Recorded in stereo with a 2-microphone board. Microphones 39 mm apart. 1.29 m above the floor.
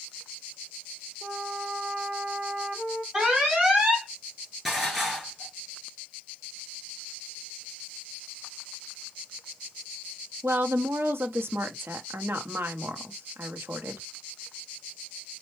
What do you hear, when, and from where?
1.2 s a flute: 30° right (ahead or behind), 1.9 m
3.1 s an alarm: 20° right (ahead or behind), 2.5 m
4.7 s dishes clattering: 5° right (ahead or behind), 2.0 m
10.4 s a woman speaking: 75° right (ahead or behind), 0.8 m